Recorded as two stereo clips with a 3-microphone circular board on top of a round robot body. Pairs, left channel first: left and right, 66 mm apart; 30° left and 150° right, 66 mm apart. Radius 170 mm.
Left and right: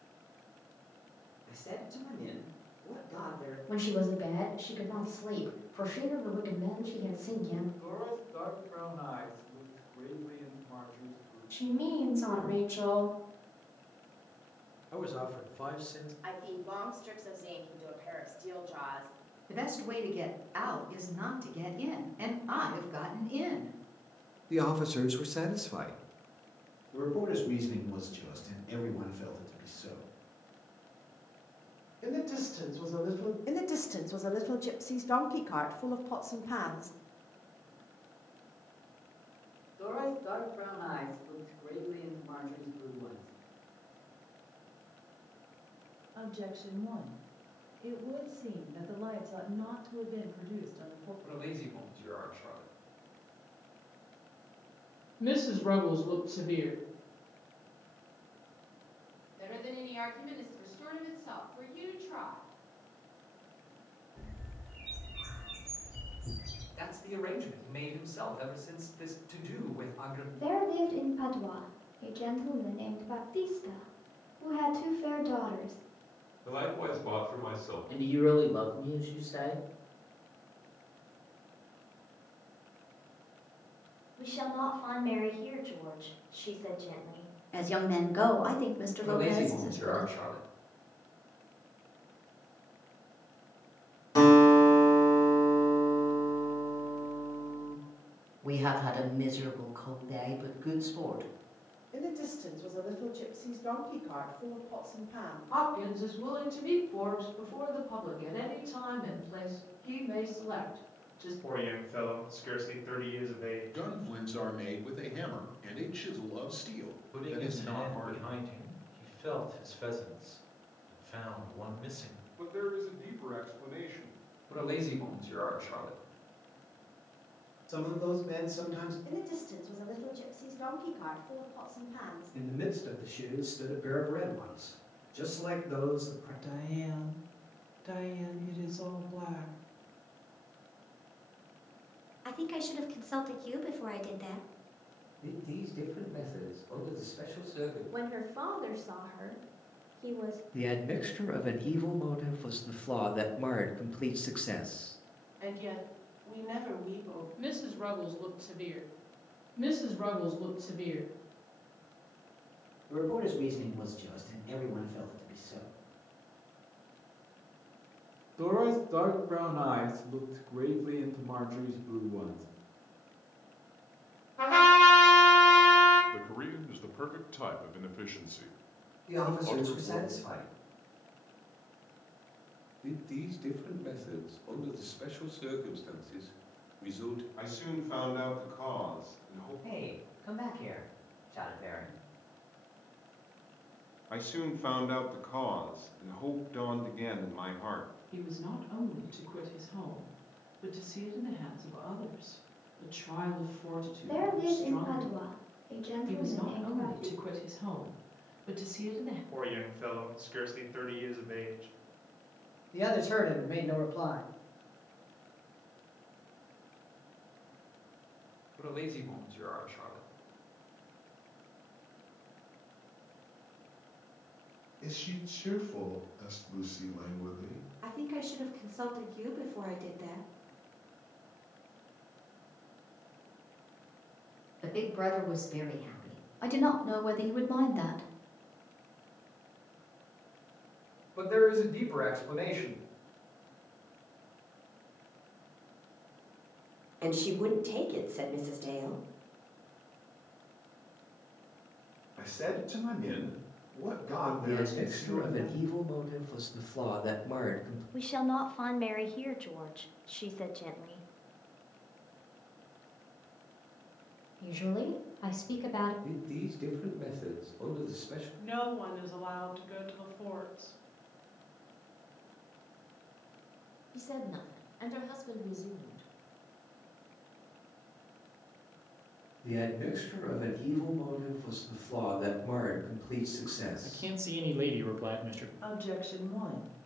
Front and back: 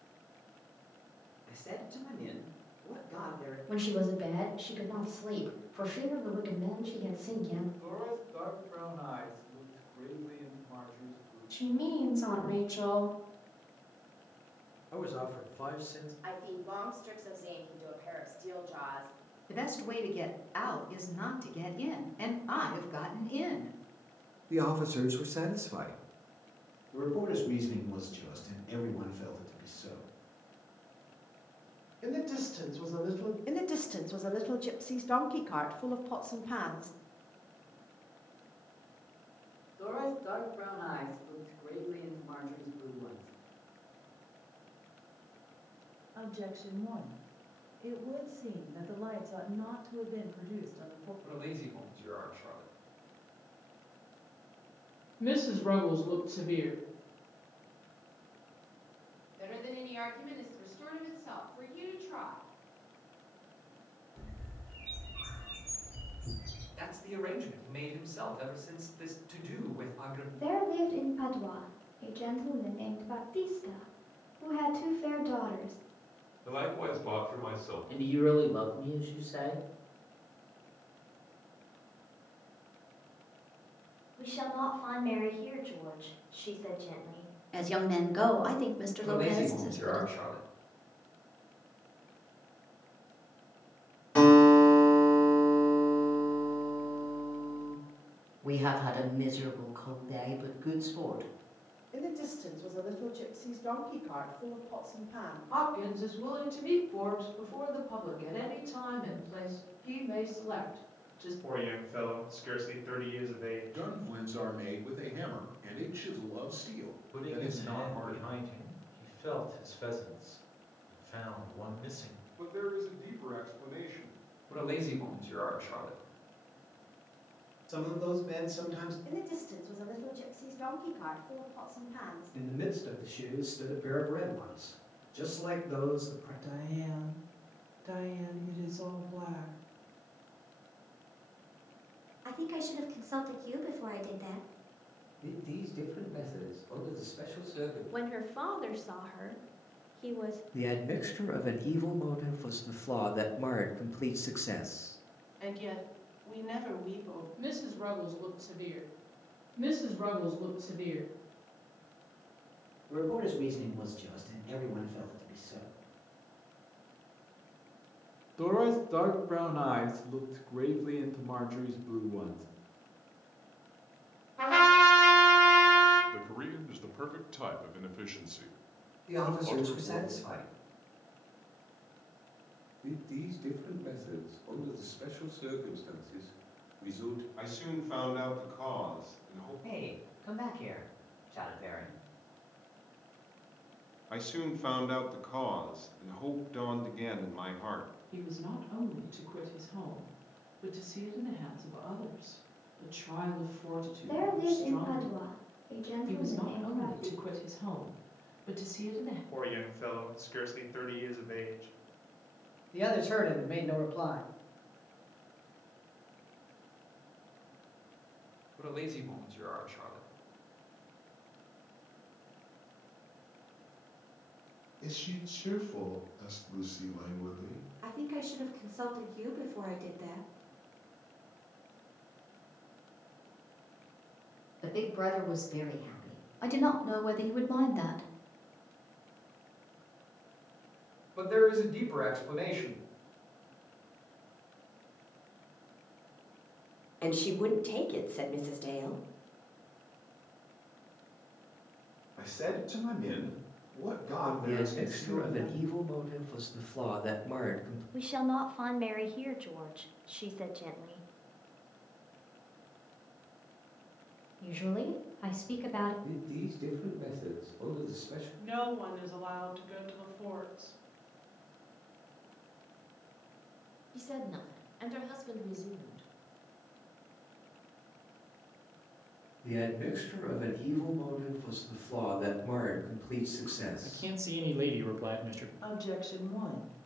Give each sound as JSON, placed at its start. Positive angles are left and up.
{"t": 1.5, "sound": "a man speaking", "azimuth_deg": 95, "distance_m": 1.9}
{"t": 3.7, "sound": "a woman speaking", "azimuth_deg": 125, "distance_m": 1.2}
{"t": 7.8, "sound": "a man speaking", "azimuth_deg": 135, "distance_m": 1.5}
{"t": 11.5, "sound": "a woman speaking", "azimuth_deg": 45, "distance_m": 1.1}
{"t": 14.9, "sound": "a man speaking", "azimuth_deg": 35, "distance_m": 0.8}
{"t": 16.2, "sound": "a woman speaking", "azimuth_deg": -135, "distance_m": 0.8}
{"t": 19.5, "sound": "a woman speaking", "azimuth_deg": -30, "distance_m": 0.6}
{"t": 24.5, "sound": "a man speaking", "azimuth_deg": -170, "distance_m": 0.5}
{"t": 26.9, "sound": "a man speaking", "azimuth_deg": 55, "distance_m": 1.1}
{"t": 32.0, "sound": "a woman speaking", "azimuth_deg": 115, "distance_m": 1.7}
{"t": 33.5, "sound": "a woman speaking", "azimuth_deg": 95, "distance_m": 0.6}
{"t": 39.8, "sound": "a man speaking", "azimuth_deg": 65, "distance_m": 1.4}
{"t": 46.1, "sound": "a woman speaking", "azimuth_deg": -110, "distance_m": 0.7}
{"t": 51.2, "sound": "a man speaking", "azimuth_deg": 155, "distance_m": 1.5}
{"t": 55.2, "sound": "a woman speaking", "azimuth_deg": 80, "distance_m": 0.6}
{"t": 59.4, "sound": "a woman speaking", "azimuth_deg": 85, "distance_m": 1.7}
{"t": 64.2, "sound": "a bird", "azimuth_deg": -170, "distance_m": 0.5}
{"t": 66.8, "sound": "a man speaking", "azimuth_deg": 135, "distance_m": 1.6}
{"t": 70.3, "sound": "a woman speaking", "azimuth_deg": 95, "distance_m": 1.0}
{"t": 76.5, "sound": "a man speaking", "azimuth_deg": 90, "distance_m": 1.5}
{"t": 77.9, "sound": "a man speaking", "azimuth_deg": 85, "distance_m": 1.7}
{"t": 84.2, "sound": "a woman speaking", "azimuth_deg": 90, "distance_m": 1.4}
{"t": 87.5, "sound": "a woman speaking", "azimuth_deg": 110, "distance_m": 0.8}
{"t": 89.0, "sound": "a man speaking", "azimuth_deg": 85, "distance_m": 2.0}
{"t": 94.2, "sound": "a guitar", "azimuth_deg": 100, "distance_m": 1.8}
{"t": 98.4, "sound": "a man speaking", "azimuth_deg": -120, "distance_m": 1.0}
{"t": 101.9, "sound": "a woman speaking", "azimuth_deg": 70, "distance_m": 1.8}
{"t": 105.5, "sound": "a woman speaking", "azimuth_deg": 85, "distance_m": 1.4}
{"t": 111.4, "sound": "a man speaking", "azimuth_deg": 130, "distance_m": 0.9}
{"t": 113.7, "sound": "a man speaking", "azimuth_deg": 170, "distance_m": 0.9}
{"t": 117.1, "sound": "a man speaking", "azimuth_deg": 5, "distance_m": 1.2}
{"t": 122.4, "sound": "a man speaking", "azimuth_deg": -140, "distance_m": 1.1}
{"t": 124.5, "sound": "a man speaking", "azimuth_deg": 75, "distance_m": 1.1}
{"t": 127.7, "sound": "a man speaking", "azimuth_deg": 125, "distance_m": 1.8}
{"t": 129.1, "sound": "a woman speaking", "azimuth_deg": 90, "distance_m": 0.8}
{"t": 132.3, "sound": "a man speaking", "azimuth_deg": 50, "distance_m": 1.7}
{"t": 136.4, "sound": "a woman speaking", "azimuth_deg": 165, "distance_m": 1.0}
{"t": 142.2, "sound": "a woman speaking", "azimuth_deg": 175, "distance_m": 0.8}
{"t": 145.2, "sound": "a man speaking", "azimuth_deg": 50, "distance_m": 1.8}
{"t": 147.9, "sound": "a woman speaking", "azimuth_deg": -55, "distance_m": 0.5}
{"t": 150.5, "sound": "a man speaking", "azimuth_deg": 30, "distance_m": 0.6}
{"t": 155.4, "sound": "a woman speaking", "azimuth_deg": -50, "distance_m": 1.0}
{"t": 157.4, "sound": "a woman speaking", "azimuth_deg": -160, "distance_m": 0.8}
{"t": 159.6, "sound": "a woman speaking", "azimuth_deg": 175, "distance_m": 1.0}
{"t": 162.9, "sound": "a man speaking", "azimuth_deg": 135, "distance_m": 1.9}
{"t": 168.4, "sound": "a man speaking", "azimuth_deg": -60, "distance_m": 0.5}
{"t": 174.4, "sound": "a trumpet", "azimuth_deg": 110, "distance_m": 1.6}
{"t": 176.1, "sound": "a man speaking", "azimuth_deg": 140, "distance_m": 0.6}
{"t": 179.1, "sound": "a man speaking", "azimuth_deg": 115, "distance_m": 1.8}
{"t": 182.8, "sound": "a man speaking", "azimuth_deg": 180, "distance_m": 0.9}
{"t": 187.4, "sound": "a man speaking", "azimuth_deg": 120, "distance_m": 1.2}
{"t": 189.6, "sound": "a man speaking", "azimuth_deg": 60, "distance_m": 2.0}
{"t": 194.1, "sound": "a man speaking", "azimuth_deg": 95, "distance_m": 0.6}
{"t": 198.1, "sound": "a woman speaking", "azimuth_deg": 150, "distance_m": 1.5}
{"t": 204.0, "sound": "a woman speaking", "azimuth_deg": 20, "distance_m": 1.2}
{"t": 206.1, "sound": "a woman speaking", "azimuth_deg": -20, "distance_m": 1.2}
{"t": 209.3, "sound": "a man speaking", "azimuth_deg": -20, "distance_m": 0.6}
{"t": 212.7, "sound": "a man speaking", "azimuth_deg": 95, "distance_m": 0.7}
{"t": 218.6, "sound": "a man speaking", "azimuth_deg": 130, "distance_m": 0.8}
{"t": 224.8, "sound": "a man speaking", "azimuth_deg": 35, "distance_m": 1.2}
{"t": 227.8, "sound": "a woman speaking", "azimuth_deg": -130, "distance_m": 0.6}
{"t": 234.6, "sound": "a woman speaking", "azimuth_deg": 20, "distance_m": 1.0}
{"t": 236.4, "sound": "a woman speaking", "azimuth_deg": 55, "distance_m": 0.8}
{"t": 241.2, "sound": "a man speaking", "azimuth_deg": 125, "distance_m": 1.5}
{"t": 247.0, "sound": "a woman speaking", "azimuth_deg": -35, "distance_m": 0.7}
{"t": 252.2, "sound": "a man speaking", "azimuth_deg": 60, "distance_m": 1.8}
{"t": 254.4, "sound": "a man speaking", "azimuth_deg": 110, "distance_m": 0.6}
{"t": 257.9, "sound": "a woman speaking", "azimuth_deg": 155, "distance_m": 0.5}
{"t": 264.4, "sound": "a woman speaking", "azimuth_deg": 100, "distance_m": 0.5}
{"t": 266.0, "sound": "a man speaking", "azimuth_deg": -170, "distance_m": 0.5}
{"t": 268.4, "sound": "a woman speaking", "azimuth_deg": 150, "distance_m": 0.8}
{"t": 273.9, "sound": "a woman speaking", "azimuth_deg": 125, "distance_m": 0.5}
{"t": 279.4, "sound": "a man speaking", "azimuth_deg": 80, "distance_m": 1.6}
{"t": 283.8, "sound": "a man speaking", "azimuth_deg": -125, "distance_m": 0.7}
{"t": 285.6, "sound": "a woman speaking", "azimuth_deg": 35, "distance_m": 0.9}